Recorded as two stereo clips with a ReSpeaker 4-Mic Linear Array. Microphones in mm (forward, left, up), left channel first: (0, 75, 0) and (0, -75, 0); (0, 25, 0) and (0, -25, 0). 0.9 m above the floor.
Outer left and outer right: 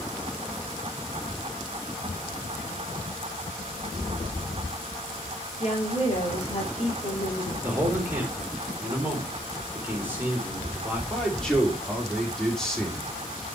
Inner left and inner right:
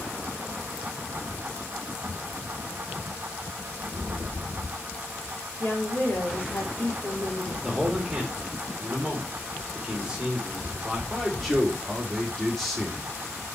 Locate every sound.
5.6 s a woman speaking: 45° left (ahead or behind), 2.5 m
7.6 s a man speaking: 15° right (ahead or behind), 3 m
11.1 s a man speaking: 5° left (ahead or behind), 2.5 m